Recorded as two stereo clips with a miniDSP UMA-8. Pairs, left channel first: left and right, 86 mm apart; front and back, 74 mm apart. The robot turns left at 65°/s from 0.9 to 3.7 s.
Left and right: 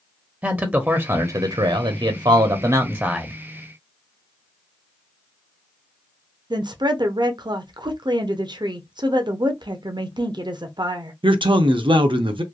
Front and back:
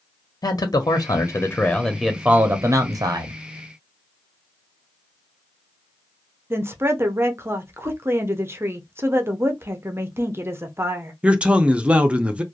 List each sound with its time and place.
0.4 s a man speaking: 25° right, 0.6 m; by 3.4 s 175° left, 0.6 m
6.5 s a woman speaking: 120° right, 0.5 m
11.2 s a man speaking: 105° right, 0.6 m